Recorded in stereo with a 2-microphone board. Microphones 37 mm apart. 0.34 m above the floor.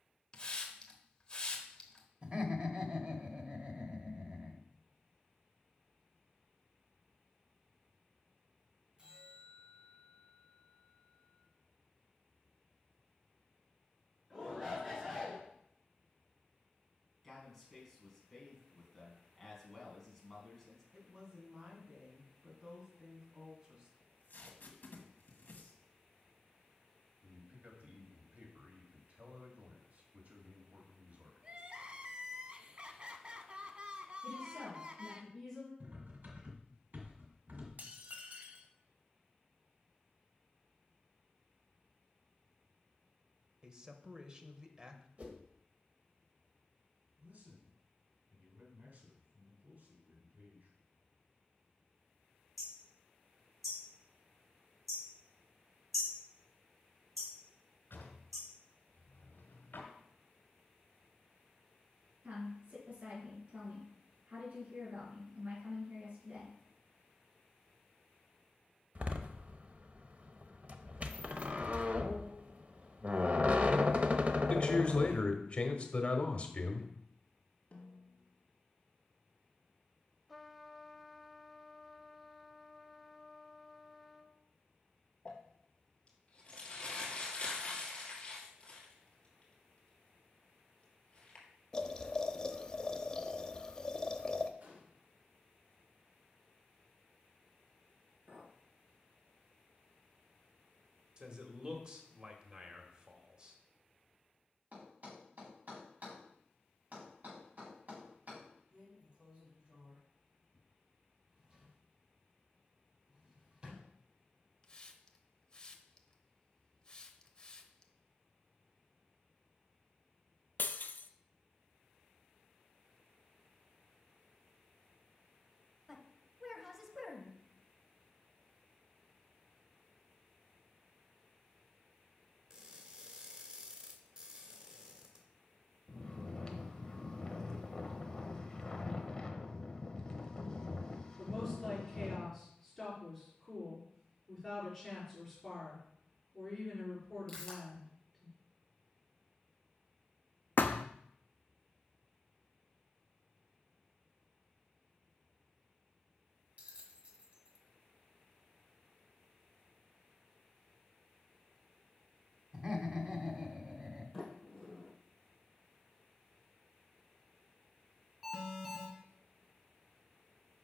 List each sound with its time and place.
0.3 s a hiss: 25° left (ahead or behind), 1.3 m
2.2 s laughter: 35° right (ahead or behind), 1.3 m
9.0 s a bell: 25° right (ahead or behind), 2.5 m
14.3 s a shout: 10° right (ahead or behind), 5 m
17.2 s a man speaking: centre (ahead or behind), 3.5 m
20.9 s a woman speaking: 30° right (ahead or behind), 3 m
24.0 s tape being pulled: 55° left (ahead or behind), 1.4 m
27.2 s a man speaking: 50° right (ahead or behind), 2.0 m
31.4 s crying: 35° right (ahead or behind), 0.9 m
34.2 s a woman speaking: 5° left (ahead or behind), 3 m
35.8 s cutlery clinking: 60° right (ahead or behind), 1.9 m
37.8 s dishes clattering: 55° right (ahead or behind), 1.0 m
43.6 s a man speaking: 25° right (ahead or behind), 1.0 m
45.2 s a whoosh: 40° right (ahead or behind), 1.5 m
47.2 s a man speaking: 60° right (ahead or behind), 3 m
52.6 s hammering: centre (ahead or behind), 3.5 m
57.9 s a drawer: 75° left (ahead or behind), 2 m
62.2 s a woman speaking: 45° right (ahead or behind), 5 m
69.0 s a door slam: 45° right (ahead or behind), 0.7 m
74.5 s a man speaking: 35° left (ahead or behind), 1.1 m
77.7 s a snare drum: 35° left (ahead or behind), 2.5 m
80.3 s a trumpet: 5° right (ahead or behind), 0.6 m
85.2 s crumpling: 30° left (ahead or behind), 2.5 m
91.7 s boiling: 20° left (ahead or behind), 0.7 m
94.6 s a gunshot: 50° right (ahead or behind), 3 m
98.3 s a clink: 50° right (ahead or behind), 4.5 m
101.2 s a man speaking: 30° right (ahead or behind), 1.6 m
104.7 s a thud: 55° right (ahead or behind), 5.5 m
108.7 s a drawer: 30° right (ahead or behind), 5 m
114.6 s a hiss: 25° left (ahead or behind), 0.8 m
120.6 s breaking glass: 60° left (ahead or behind), 0.5 m
125.9 s a woman speaking: 5° right (ahead or behind), 1.4 m
132.5 s crushing: 30° right (ahead or behind), 1.7 m
135.9 s snoring: 25° left (ahead or behind), 1.0 m
141.2 s a woman speaking: 5° left (ahead or behind), 4.5 m
147.3 s a pop: 15° left (ahead or behind), 4.5 m
150.6 s a thud: 65° left (ahead or behind), 0.8 m
156.6 s a bell: 40° right (ahead or behind), 1.3 m
162.5 s laughter: 30° right (ahead or behind), 1.3 m
164.1 s a sliding door: centre (ahead or behind), 3 m
168.2 s an alarm: 10° right (ahead or behind), 3.5 m